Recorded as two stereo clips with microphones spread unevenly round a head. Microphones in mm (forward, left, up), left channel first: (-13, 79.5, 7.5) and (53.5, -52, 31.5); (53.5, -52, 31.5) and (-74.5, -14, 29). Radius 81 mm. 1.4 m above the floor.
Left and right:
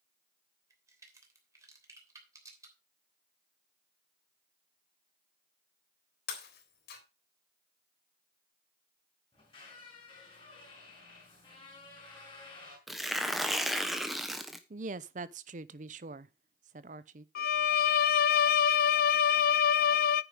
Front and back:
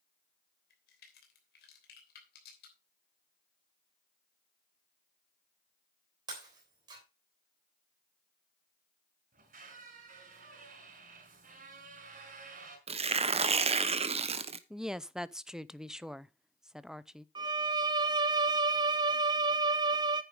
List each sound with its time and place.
0.7 s a crack: 5° left, 3 m
6.3 s breaking glass: 100° left, 4 m
9.3 s a squeak: straight behind, 5 m
12.9 s tearing paper: 155° right, 0.9 m
14.7 s a woman speaking: 110° right, 0.7 m
17.4 s a violin: 100° left, 0.6 m